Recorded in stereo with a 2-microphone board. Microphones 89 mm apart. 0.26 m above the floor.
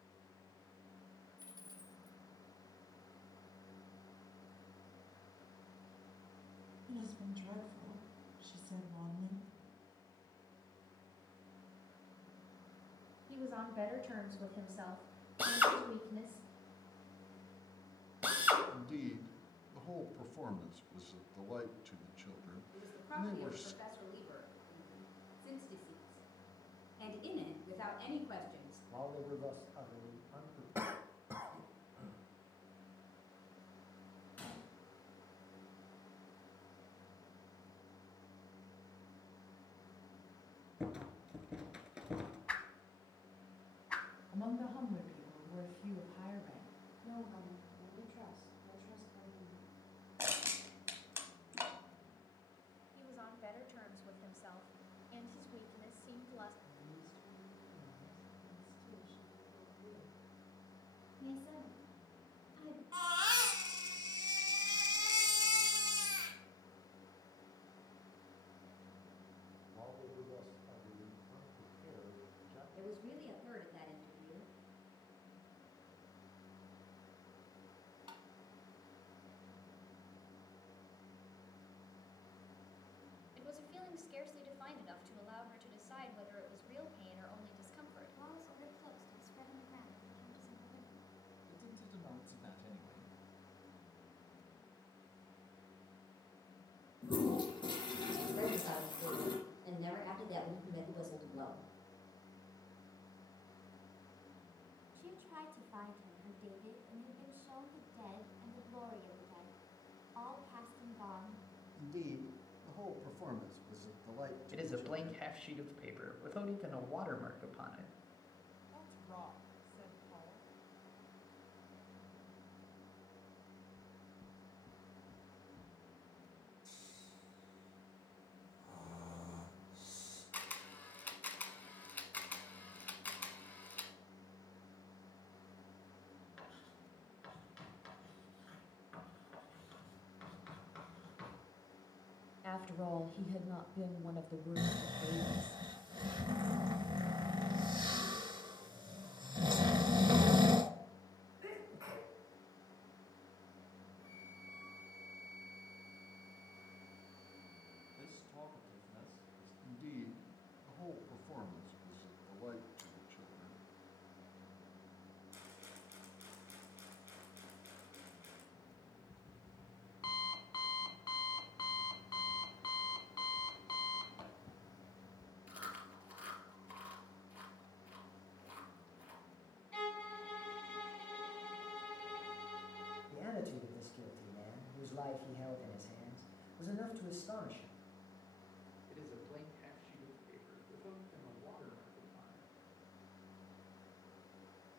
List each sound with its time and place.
1.4 s a dropped coin: 50° right (ahead or behind), 1.1 m
6.9 s a woman speaking: 60° right (ahead or behind), 2 m
13.3 s a woman speaking: 25° right (ahead or behind), 1.2 m
15.4 s a drill: 20° right (ahead or behind), 1.6 m
18.7 s a man speaking: centre (ahead or behind), 1.0 m
22.7 s a woman speaking: 45° left (ahead or behind), 3.5 m
28.9 s a man speaking: 25° right (ahead or behind), 1.6 m
30.8 s a cough: 25° right (ahead or behind), 1.1 m
34.4 s a gunshot: 15° left (ahead or behind), 2 m
40.8 s a rattle: 10° right (ahead or behind), 1.1 m
42.5 s a whoosh: 15° left (ahead or behind), 1.1 m
44.3 s a woman speaking: 10° left (ahead or behind), 1.2 m
47.0 s a woman speaking: 60° left (ahead or behind), 4.5 m
50.2 s crushing: 30° right (ahead or behind), 1.3 m
53.0 s a woman speaking: 30° left (ahead or behind), 1.0 m
56.6 s a woman speaking: 60° left (ahead or behind), 3 m
61.2 s a woman speaking: 55° left (ahead or behind), 4 m
62.9 s a baby crying: 55° right (ahead or behind), 1.5 m
69.7 s a man speaking: 10° right (ahead or behind), 1.3 m
72.8 s a woman speaking: 5° right (ahead or behind), 2.5 m
78.1 s tapping: 65° right (ahead or behind), 0.8 m
83.4 s a woman speaking: 5° right (ahead or behind), 1.4 m
88.2 s a woman speaking: 35° left (ahead or behind), 1.7 m
91.5 s a man speaking: 25° left (ahead or behind), 1.3 m
97.0 s a toilet flushing: 60° left (ahead or behind), 4 m
98.3 s a woman speaking: 50° left (ahead or behind), 5 m
105.0 s a woman speaking: 25° right (ahead or behind), 1.6 m
111.8 s a man speaking: 40° right (ahead or behind), 1.2 m
114.5 s a man speaking: 10° right (ahead or behind), 1.0 m
118.7 s a woman speaking: 20° left (ahead or behind), 1.0 m
123.8 s knocking: centre (ahead or behind), 0.6 m
126.7 s snoring: 50° left (ahead or behind), 5 m
130.3 s a camera shutter: 20° left (ahead or behind), 1.0 m
136.4 s writing: 10° left (ahead or behind), 3 m
142.4 s a woman speaking: 15° left (ahead or behind), 0.9 m
144.6 s snoring: 60° right (ahead or behind), 0.5 m
151.4 s a sneeze: 45° right (ahead or behind), 2 m
154.0 s a flute: 5° left (ahead or behind), 4 m
158.0 s a man speaking: 20° left (ahead or behind), 1.5 m
159.6 s a man speaking: 25° left (ahead or behind), 1.0 m
162.8 s a finger snap: 35° left (ahead or behind), 1.7 m
165.3 s a rattle: 25° right (ahead or behind), 3.5 m
168.6 s an alarm clock: 50° left (ahead or behind), 1.4 m
175.5 s chewing: 20° right (ahead or behind), 2.5 m
179.7 s a violin: 15° left (ahead or behind), 3 m
183.1 s a man speaking: 30° left (ahead or behind), 1.1 m
188.9 s a man speaking: centre (ahead or behind), 5 m